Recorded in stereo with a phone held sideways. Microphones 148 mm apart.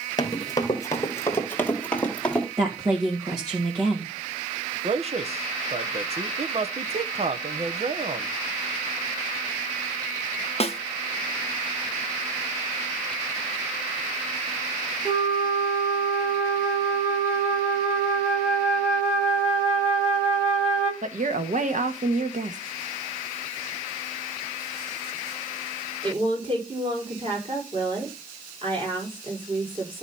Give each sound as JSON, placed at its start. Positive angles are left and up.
{"t": 0.2, "sound": "running footsteps", "side_deg": 30, "distance_m": 1.8}
{"t": 2.6, "sound": "a woman speaking", "side_deg": -25, "distance_m": 2.5}
{"t": 4.8, "sound": "a man speaking", "side_deg": -45, "distance_m": 1.1}
{"t": 10.6, "sound": "a snare drum", "side_deg": 45, "distance_m": 0.7}
{"t": 15.1, "sound": "a flute", "side_deg": -15, "distance_m": 3.0}
{"t": 21.0, "sound": "a woman speaking", "side_deg": -60, "distance_m": 1.4}
{"t": 26.0, "sound": "a woman speaking", "side_deg": -35, "distance_m": 5.0}